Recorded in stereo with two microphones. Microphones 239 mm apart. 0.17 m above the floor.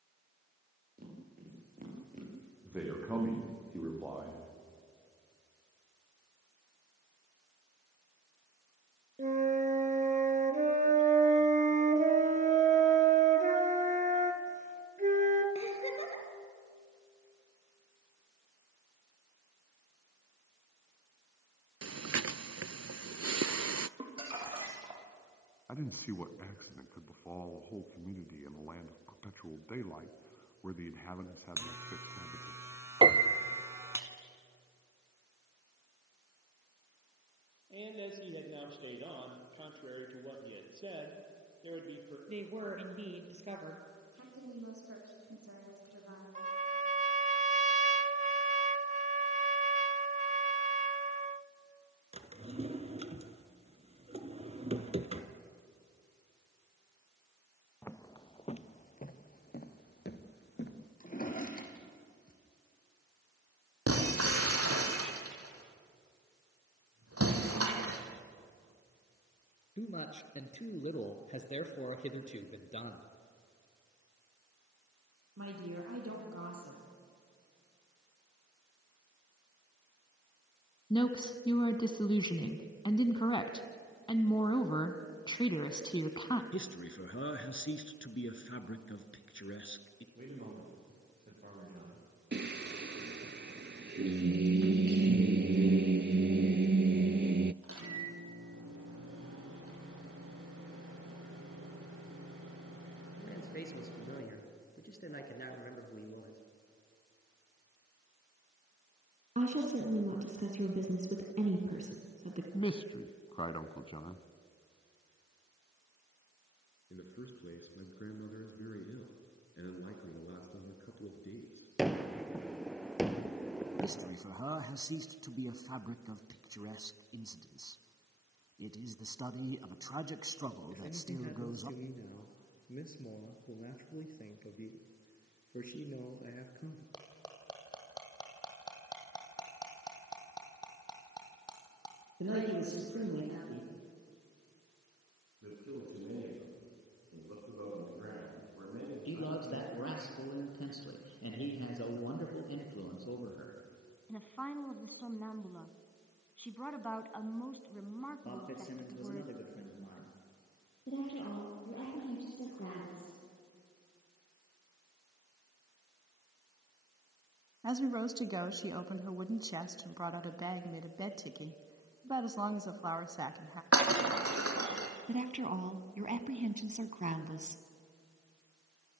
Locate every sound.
1.0 s footsteps: 40° right (ahead or behind), 9.5 m; by 2.5 s 30° right (ahead or behind), 8 m
2.6 s a man speaking: 5° right (ahead or behind), 6.5 m
9.2 s a flute: 35° right (ahead or behind), 2.5 m
15.6 s a giggle: 25° left (ahead or behind), 3 m
21.8 s breathing: 85° right, 0.5 m
24.0 s crumpling: 20° right (ahead or behind), 5.5 m
25.7 s a man speaking: 10° left (ahead or behind), 1.1 m
31.6 s a buzzer: 10° right (ahead or behind), 2 m
33.0 s a piano: 20° right (ahead or behind), 1.0 m
37.7 s a man speaking: 20° right (ahead or behind), 4 m
42.3 s a woman speaking: 25° right (ahead or behind), 4 m
44.1 s a woman speaking: 70° right (ahead or behind), 9 m
46.4 s a trumpet: 30° right (ahead or behind), 0.6 m
52.1 s a drawer: 25° right (ahead or behind), 1.3 m
57.8 s footsteps: 10° left (ahead or behind), 0.8 m; by 60.9 s 50° left (ahead or behind), 2 m
61.0 s a drawer: 35° left (ahead or behind), 3 m
63.9 s breaking glass: 75° right (ahead or behind), 3.5 m
69.8 s a man speaking: 30° left (ahead or behind), 2 m
75.4 s a woman speaking: 75° right (ahead or behind), 6 m
80.9 s a woman speaking: 20° left (ahead or behind), 1.3 m
86.5 s a man speaking: 55° left (ahead or behind), 1.8 m
90.2 s a man speaking: 35° right (ahead or behind), 10 m
92.3 s singing: 45° right (ahead or behind), 0.6 m
97.6 s a microwave: 65° right (ahead or behind), 6 m
103.2 s a man speaking: 40° left (ahead or behind), 3 m
109.3 s a woman speaking: 30° right (ahead or behind), 2 m
112.5 s a man speaking: 20° left (ahead or behind), 1.0 m
116.9 s a man speaking: 50° left (ahead or behind), 2 m
121.8 s a gunshot: centre (ahead or behind), 1.1 m
123.8 s a man speaking: 15° right (ahead or behind), 1.0 m
130.7 s a man speaking: 35° left (ahead or behind), 2.5 m
136.9 s cutlery clinking: 15° left (ahead or behind), 3.5 m
142.2 s a man speaking: 70° right (ahead or behind), 4.5 m
145.4 s a man speaking: 75° right (ahead or behind), 9 m
149.1 s a man speaking: 70° left (ahead or behind), 4.5 m
154.1 s a woman speaking: 5° left (ahead or behind), 1.4 m
158.2 s a man speaking: 40° left (ahead or behind), 3.5 m
160.9 s a woman speaking: 50° left (ahead or behind), 6 m
167.6 s a woman speaking: 15° right (ahead or behind), 1.2 m
173.7 s breaking glass: 75° right (ahead or behind), 3.5 m
175.1 s a woman speaking: 30° right (ahead or behind), 1.4 m